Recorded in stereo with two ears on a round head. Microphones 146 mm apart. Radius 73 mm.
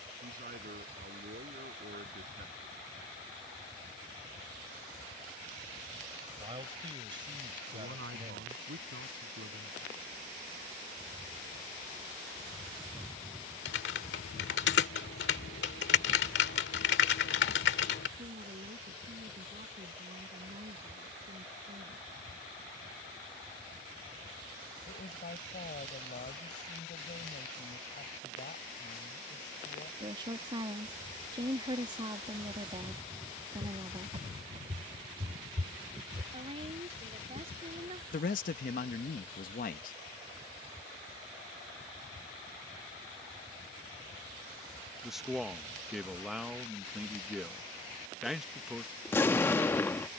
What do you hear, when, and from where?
0.2 s a man speaking: 55° right (ahead or behind)
6.4 s a man speaking: 30° right (ahead or behind)
7.7 s a man speaking: 85° right
13.7 s typing on a keyboard: 75° left (ahead or behind)
18.2 s a woman speaking: 40° right (ahead or behind)
24.9 s a woman speaking: 50° left (ahead or behind)
30.0 s a woman speaking: 25° right (ahead or behind)
33.6 s a cupboard door: 35° right (ahead or behind)
36.3 s a woman speaking: 35° right (ahead or behind)
38.1 s a man speaking: 55° left (ahead or behind)
45.0 s a man speaking: centre (ahead or behind)
49.0 s an explosion: 15° left (ahead or behind)